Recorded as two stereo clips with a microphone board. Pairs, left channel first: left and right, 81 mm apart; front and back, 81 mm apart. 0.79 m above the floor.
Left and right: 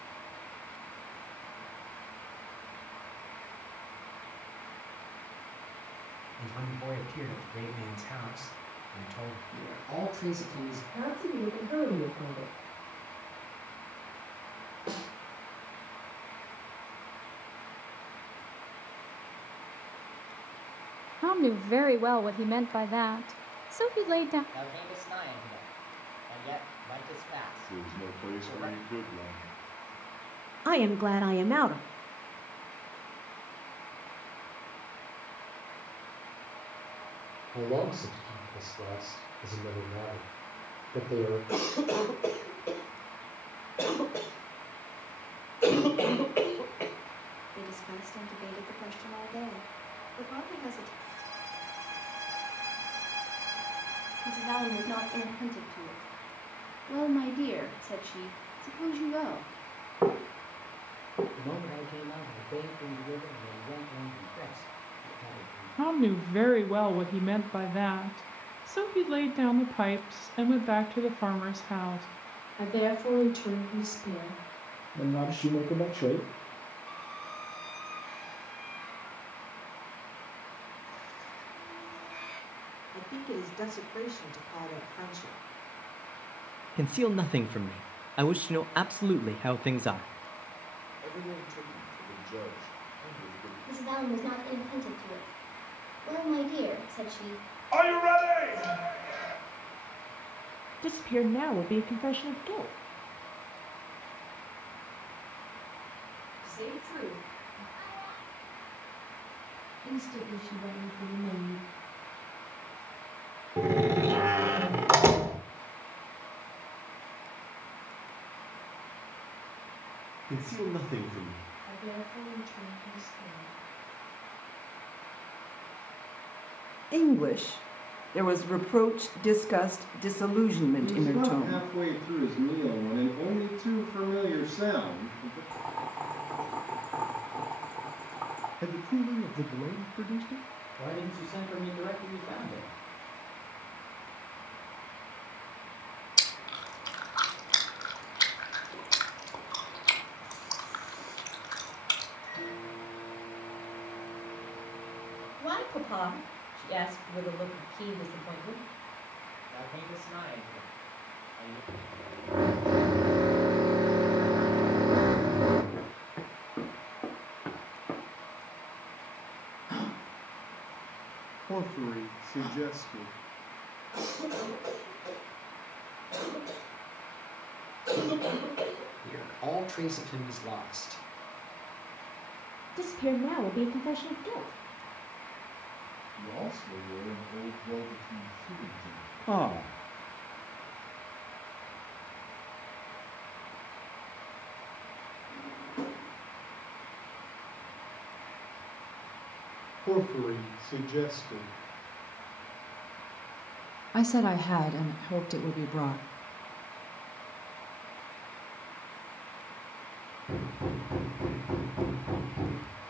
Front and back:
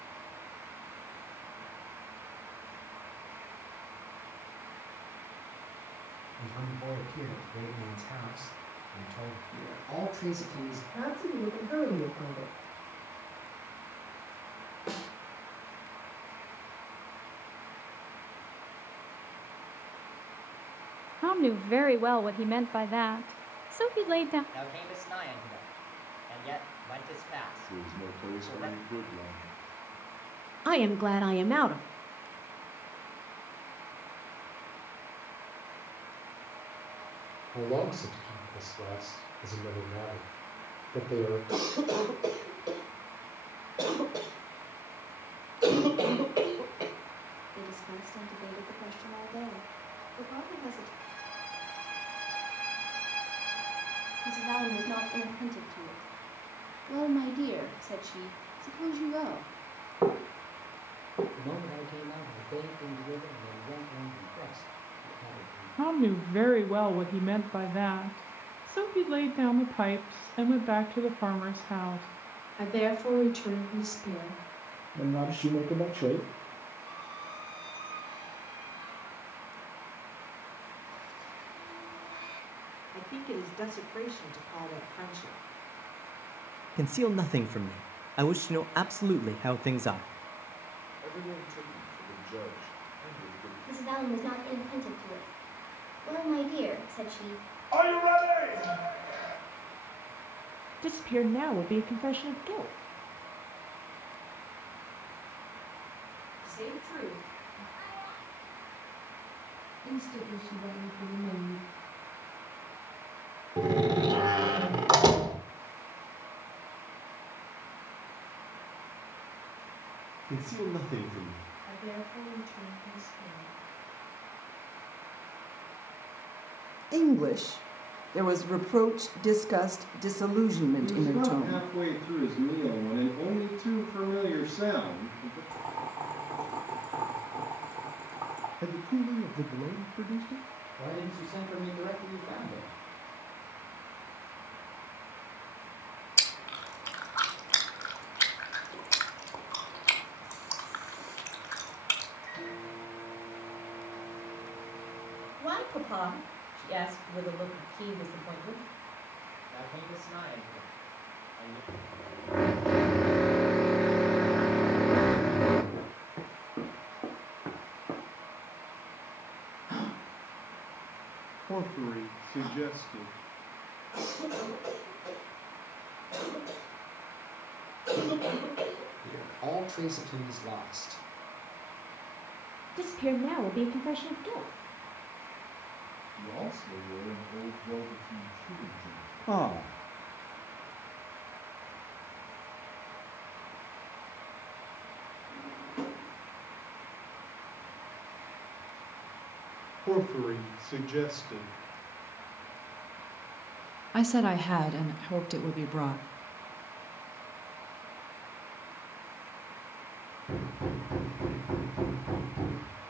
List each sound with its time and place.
6.4 s a man speaking: 175° right, 3.5 m
9.5 s a man speaking: 135° right, 8 m
10.9 s a woman speaking: 95° right, 3.5 m
14.9 s a snare drum: 90° right, 2 m
21.2 s a woman speaking: 125° right, 0.5 m
24.5 s a man speaking: 80° right, 2 m
27.7 s a man speaking: 160° left, 1.8 m
30.6 s a woman speaking: 120° right, 0.7 m
37.5 s a man speaking: 85° right, 2 m
41.5 s a cough: 145° left, 3.5 m
47.5 s a woman speaking: 170° left, 3 m
51.0 s a violin: 65° right, 0.9 m
54.2 s a woman speaking: 155° left, 1.9 m
60.0 s knocking: 145° right, 1.8 m
61.4 s a man speaking: 150° left, 2.5 m
65.8 s a woman speaking: straight behind, 0.7 m
72.6 s a woman speaking: 85° left, 3 m
75.0 s a man speaking: 125° left, 1.2 m
76.9 s a squeak: 170° left, 1.7 m
82.9 s a woman speaking: 70° left, 2 m
86.8 s a man speaking: 150° right, 0.5 m
91.0 s a man speaking: 120° right, 3 m
93.7 s a woman speaking: 110° right, 3 m
97.7 s a shout: 175° right, 5 m
100.8 s a woman speaking: 135° left, 0.8 m
106.4 s a woman speaking: 115° right, 5 m
107.8 s a child speaking: 130° right, 6 m
109.8 s a woman speaking: 175° right, 4 m
113.6 s a door slam: 150° right, 1.2 m
120.3 s a man speaking: 145° right, 1.8 m
121.7 s a woman speaking: 120° right, 3.5 m
126.9 s a woman speaking: 150° left, 1.1 m
130.8 s a man speaking: 130° right, 8 m
135.5 s boiling: 160° right, 2 m
138.6 s a man speaking: straight behind, 0.9 m
140.8 s a man speaking: 150° left, 2.5 m
146.2 s chewing: 55° left, 1.6 m
152.2 s a microwave: 80° left, 4 m
155.4 s a woman speaking: 125° left, 3.5 m
159.5 s a man speaking: 135° right, 4 m
161.7 s a drill: 85° right, 1.5 m
165.7 s footsteps: 155° left, 3.5 m
169.7 s a gasp: 125° left, 6 m
171.5 s a man speaking: 60° left, 1.2 m
173.9 s a cough: 125° right, 8 m
179.0 s a man speaking: 165° left, 2.5 m
182.8 s a woman speaking: 105° left, 1.2 m
186.2 s a man speaking: 130° right, 7.5 m
189.3 s a man speaking: 35° left, 0.8 m
195.3 s a drawer: 100° left, 3 m
199.9 s a man speaking: 100° left, 2.0 m
203.9 s a woman speaking: 90° left, 1.0 m
210.3 s hammering: 135° right, 8.5 m